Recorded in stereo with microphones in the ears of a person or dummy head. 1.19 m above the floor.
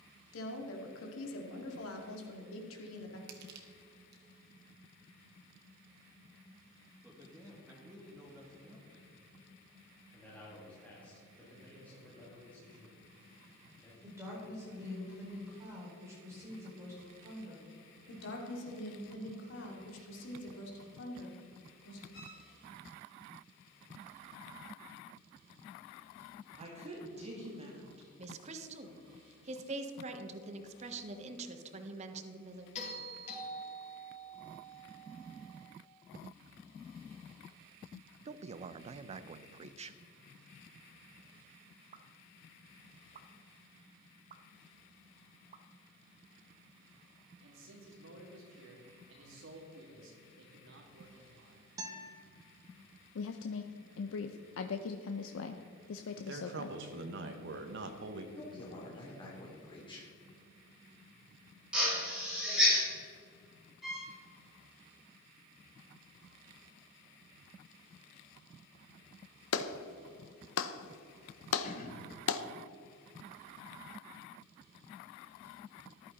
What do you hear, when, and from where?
0.3 s a woman speaking: 80° left, 2.5 m
3.3 s crushing: 65° right (ahead or behind), 1.7 m
7.0 s a man speaking: 5° right (ahead or behind), 2.5 m
10.1 s a man speaking: 10° left (ahead or behind), 2.5 m
14.0 s a woman speaking: 10° right (ahead or behind), 5 m
18.1 s a woman speaking: 65° left (ahead or behind), 3 m
22.1 s a violin: 75° left (ahead or behind), 5.5 m
26.6 s a woman speaking: 35° right (ahead or behind), 2.5 m
28.2 s a woman speaking: 35° right (ahead or behind), 1.5 m
32.8 s a doorbell: 40° left (ahead or behind), 3.5 m
38.2 s a man speaking: 35° right (ahead or behind), 0.5 m
41.9 s a pop: 40° right (ahead or behind), 1.1 m
47.4 s a man speaking: 70° right (ahead or behind), 3 m
51.8 s a guitar: 20° right (ahead or behind), 2.0 m
53.1 s a woman speaking: 75° left (ahead or behind), 0.7 m
56.2 s a man speaking: 65° right (ahead or behind), 1.4 m
58.4 s a man speaking: 25° left (ahead or behind), 3 m
61.7 s a drill: 5° right (ahead or behind), 4 m
63.8 s a violin: centre (ahead or behind), 2 m
69.5 s a clap: 70° left (ahead or behind), 0.9 m
71.6 s throat clearing: 55° left (ahead or behind), 3 m